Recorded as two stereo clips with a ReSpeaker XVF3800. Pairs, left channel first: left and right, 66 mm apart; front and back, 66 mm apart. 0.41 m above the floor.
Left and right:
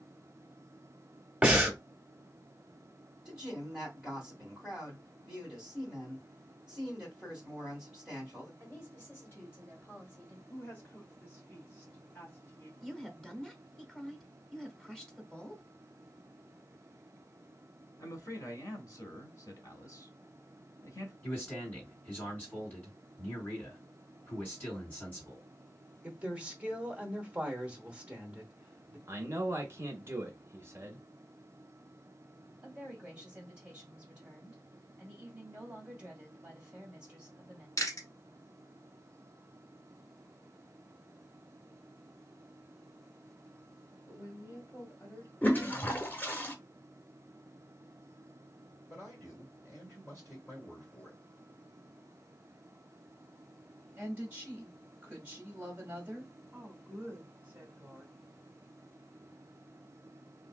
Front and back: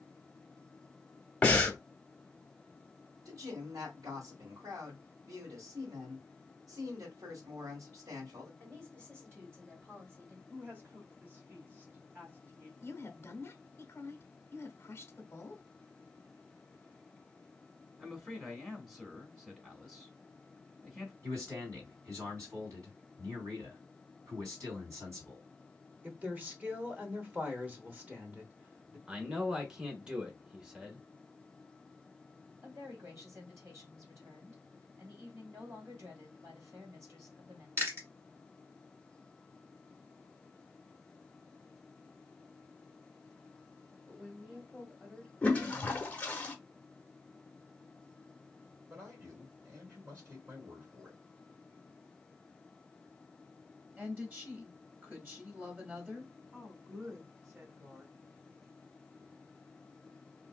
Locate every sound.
1.4 s breathing: 40° right, 0.8 m
3.2 s a man speaking: straight behind, 1.6 m
8.6 s a woman speaking: 140° left, 2 m
10.5 s a woman speaking: 140° left, 1.1 m
12.8 s a woman speaking: 10° left, 1.0 m
18.0 s a man speaking: 90° left, 1.3 m
21.2 s a man speaking: 155° left, 2.5 m
26.0 s a woman speaking: 140° right, 0.9 m
29.1 s a man speaking: 105° right, 1.1 m
32.6 s a woman speaking: 160° right, 1.8 m
37.8 s chewing: 125° left, 1.0 m
44.1 s a woman speaking: 100° left, 1.3 m
45.4 s a toilet flushing: 50° left, 0.7 m
48.9 s a man speaking: 140° left, 2.0 m
54.0 s a woman speaking: 140° right, 1.5 m
56.5 s a woman speaking: 145° right, 1.6 m